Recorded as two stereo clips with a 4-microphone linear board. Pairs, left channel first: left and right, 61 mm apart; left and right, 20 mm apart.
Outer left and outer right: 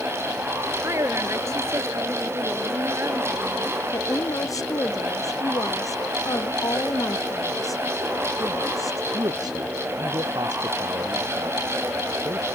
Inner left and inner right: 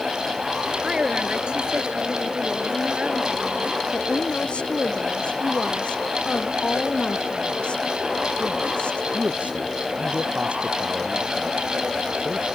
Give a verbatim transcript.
I remember, because I said I was going to do the email school address was of all my friends. Yes. You accept. You get hospitality.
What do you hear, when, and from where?
0.8 s a woman speaking: 50° right (ahead or behind)
3.9 s a woman speaking: 60° left (ahead or behind)
9.1 s a man speaking: 80° right